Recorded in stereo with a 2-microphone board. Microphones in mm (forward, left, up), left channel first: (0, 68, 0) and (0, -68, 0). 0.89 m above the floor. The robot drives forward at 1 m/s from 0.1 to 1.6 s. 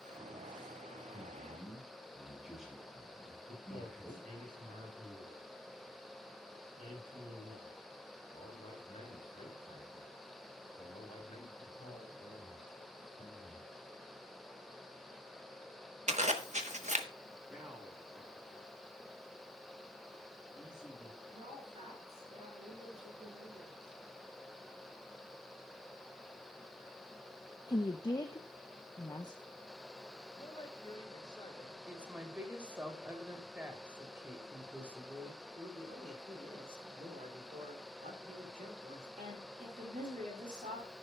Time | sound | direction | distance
1.1 | a man speaking | 5° right (ahead or behind) | 3.5 m
3.5 | a man speaking | 75° right (ahead or behind) | 7.5 m
8.3 | a man speaking | 55° left (ahead or behind) | 3 m
11.6 | a man speaking | 70° left (ahead or behind) | 3 m
16.1 | a zipper | 60° right (ahead or behind) | 1.1 m
17.5 | a man speaking | 5° right (ahead or behind) | 7.5 m
21.3 | a woman speaking | 50° right (ahead or behind) | 7.5 m
27.7 | a woman speaking | 30° left (ahead or behind) | 0.7 m
30.4 | a woman speaking | 30° left (ahead or behind) | 1.7 m
31.9 | a woman speaking | 15° right (ahead or behind) | 2.5 m
35.6 | a man speaking | 75° right (ahead or behind) | 3 m
39.2 | a woman speaking | 85° right | 6 m